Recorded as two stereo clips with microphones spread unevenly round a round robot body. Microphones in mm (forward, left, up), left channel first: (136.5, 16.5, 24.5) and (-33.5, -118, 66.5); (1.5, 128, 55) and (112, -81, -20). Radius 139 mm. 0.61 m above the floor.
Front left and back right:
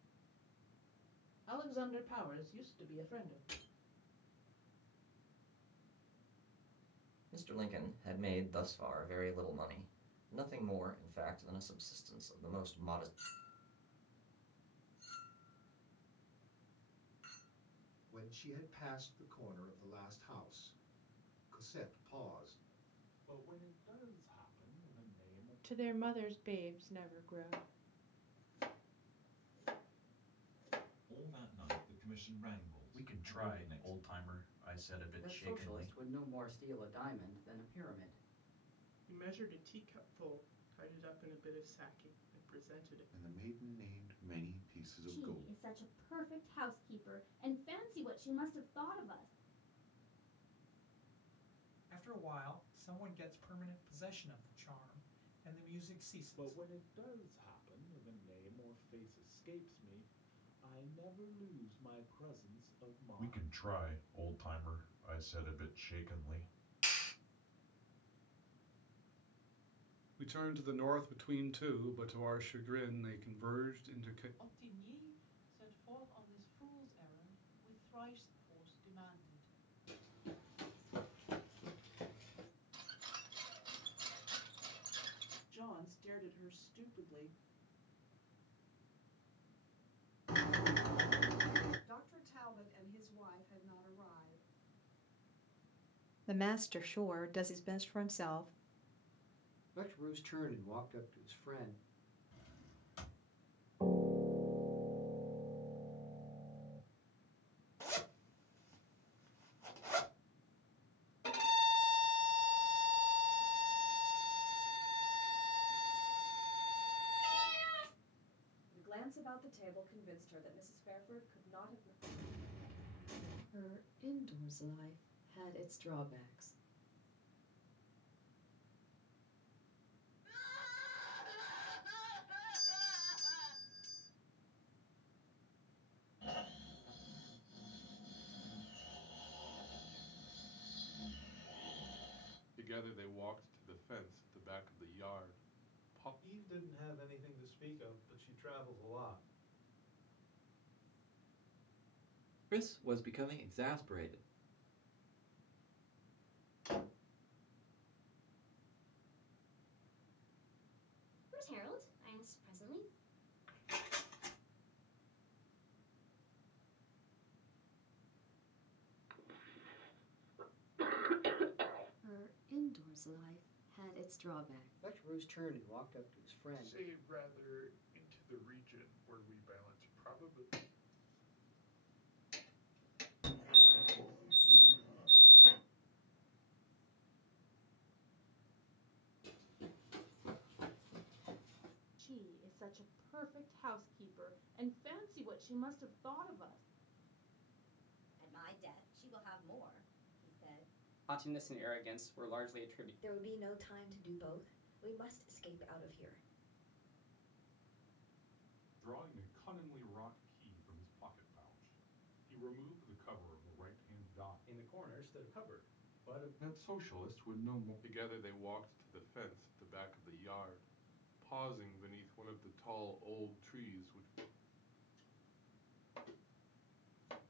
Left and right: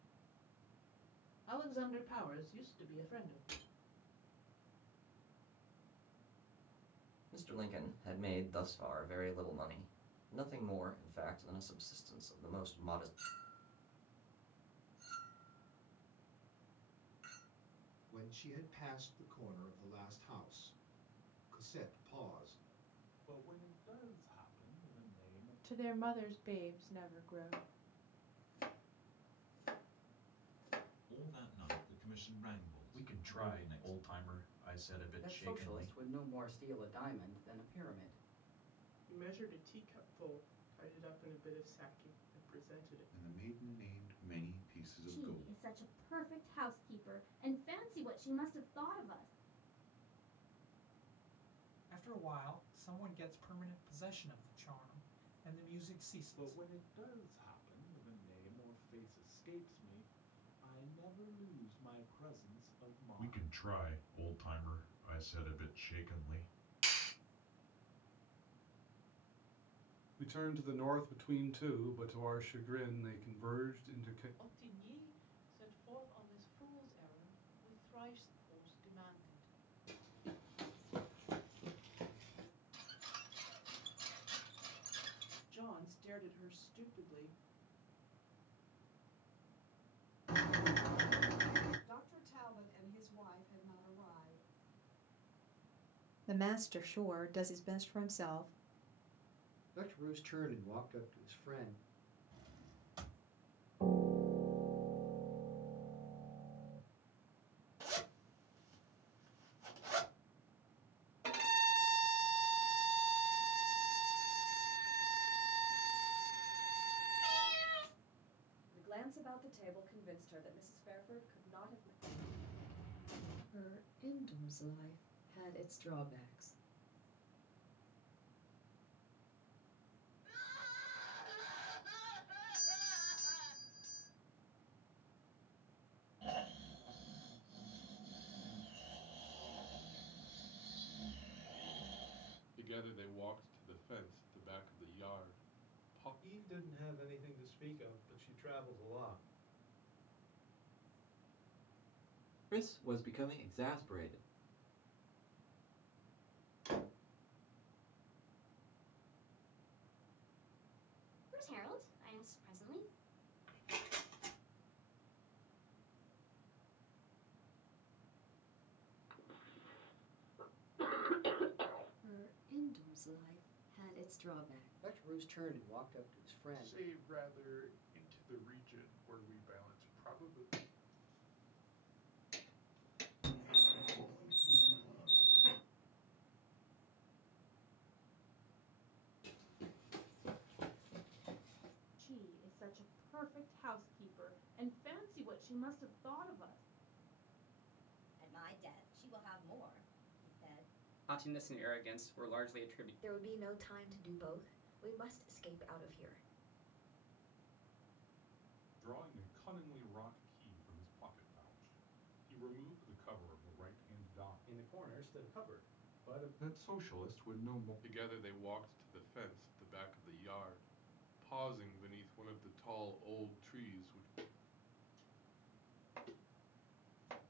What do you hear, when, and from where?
1.5 s a woman speaking: 35° left, 0.9 m; by 3.4 s 80° left, 1.5 m
3.5 s crushing: 10° left, 2.5 m
7.3 s a man speaking: 115° right, 0.9 m
13.2 s a clink: 20° right, 1.2 m
18.1 s a man speaking: straight ahead, 2 m
23.3 s a man speaking: 45° left, 1.9 m
25.6 s a woman speaking: 90° right, 0.6 m
27.5 s chopping: 55° left, 0.8 m
31.1 s a man speaking: 110° left, 1.5 m
32.9 s a man speaking: 40° left, 2 m
35.2 s a man speaking: 25° left, 2.5 m
39.1 s a woman speaking: 115° right, 0.9 m
43.1 s a man speaking: 140° left, 0.7 m
45.1 s a woman speaking: 65° left, 1.3 m
51.9 s a man speaking: 40° left, 2.5 m
56.4 s a man speaking: 70° left, 1.1 m
63.2 s a man speaking: 105° left, 1.7 m
66.8 s a clap: 10° right, 1.3 m
70.2 s a man speaking: 115° right, 0.7 m
74.4 s a woman speaking: 30° left, 3 m
79.9 s running footsteps: 45° left, 1.7 m; by 82.5 s 25° right, 0.9 m
82.7 s a squeak: 65° right, 0.7 m
85.5 s a woman speaking: 5° right, 2.5 m
90.3 s typing on a keyboard: 55° left, 2 m
91.8 s a woman speaking: 40° left, 2.5 m
96.3 s a woman speaking: 30° right, 0.6 m
99.8 s a man speaking: 20° right, 1.4 m
102.3 s a drawer: 15° left, 0.9 m
103.8 s a piano: 65° right, 0.7 m
107.8 s a zipper: 15° right, 1.2 m
111.2 s a violin: 10° left, 3 m
117.2 s a cat meowing: 135° left, 0.7 m
118.7 s a woman speaking: 5° left, 0.9 m
122.0 s an explosion: 115° left, 1.8 m
123.5 s a woman speaking: 60° left, 1.3 m
130.2 s crying: 5° right, 2.5 m
132.5 s a doorbell: 30° left, 1.6 m
136.2 s snoring: 5° left, 1.4 m
142.6 s a man speaking: 35° left, 0.7 m
146.2 s a man speaking: 15° left, 2.5 m
152.5 s a man speaking: 140° right, 0.6 m
156.7 s a door slam: 5° right, 1.5 m
161.3 s a woman speaking: straight ahead, 1.4 m
163.5 s tearing paper: 5° left, 2 m
169.1 s a cough: 155° right, 0.6 m
172.0 s a woman speaking: 40° right, 0.9 m
174.8 s a man speaking: 10° right, 1.0 m
176.6 s a man speaking: 5° left, 1.7 m
180.5 s chopping: 45° left, 2 m
183.2 s a fire alarm: 35° left, 1.7 m
189.2 s running footsteps: 100° left, 1.1 m; by 191.8 s 50° left, 1.8 m
192.0 s a woman speaking: 65° right, 0.7 m
198.2 s a woman speaking: 5° right, 3 m
201.1 s a man speaking: 75° left, 0.9 m
203.0 s a woman speaking: 25° left, 3 m
208.8 s a man speaking: 25° left, 2.5 m
214.5 s a man speaking: 5° left, 1.6 m
216.4 s a man speaking: 45° left, 2 m
217.8 s a man speaking: 5° right, 0.8 m
224.2 s footsteps: 45° left, 1.0 m; by 226.2 s 5° left, 2 m
226.0 s chopping: straight ahead, 1.1 m